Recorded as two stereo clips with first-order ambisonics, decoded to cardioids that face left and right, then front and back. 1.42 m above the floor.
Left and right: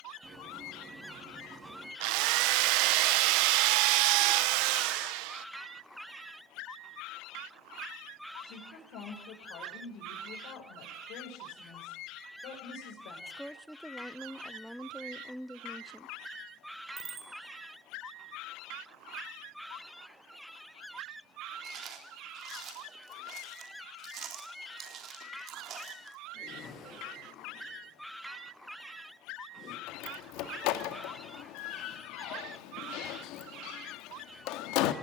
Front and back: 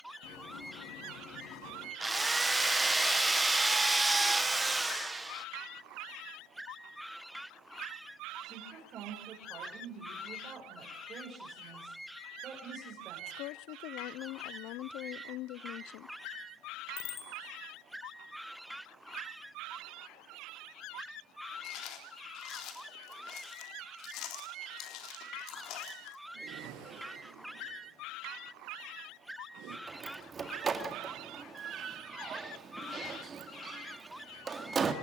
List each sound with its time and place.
0.2 s writing: 15° right, 3.5 m
2.0 s a drill: 95° right, 1.3 m
8.4 s a woman speaking: 120° left, 6 m
13.3 s a woman speaking: straight ahead, 0.6 m
17.0 s a bicycle bell: 15° right, 4 m
21.6 s chewing: 35° right, 3.5 m
26.3 s a whoosh: 145° left, 6 m
29.9 s a door slam: 110° left, 1.8 m